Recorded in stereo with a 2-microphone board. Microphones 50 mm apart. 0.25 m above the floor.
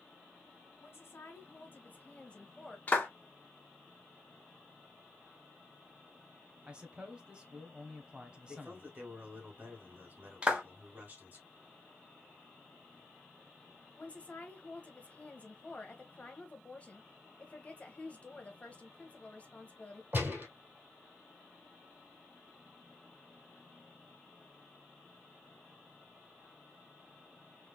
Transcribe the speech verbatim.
When society holds up its hands in forks... I suppose this will only apply to the they summer. They felt that they were a little better than those meadow people who rushed in... When society holds up its hands in horror at the crime of abortion, it forgets at whose door the first and principal responsibility...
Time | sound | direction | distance
0.8 | a woman speaking | 55° left (ahead or behind) | 1.7 m
2.9 | a clap | 35° left (ahead or behind) | 1.7 m
6.7 | a man speaking | 20° right (ahead or behind) | 1.1 m
8.5 | a man speaking | 35° right (ahead or behind) | 2.5 m
10.4 | a clap | 25° right (ahead or behind) | 1.1 m
14.0 | a woman speaking | 25° left (ahead or behind) | 1.1 m
20.1 | a gunshot | 35° right (ahead or behind) | 2.5 m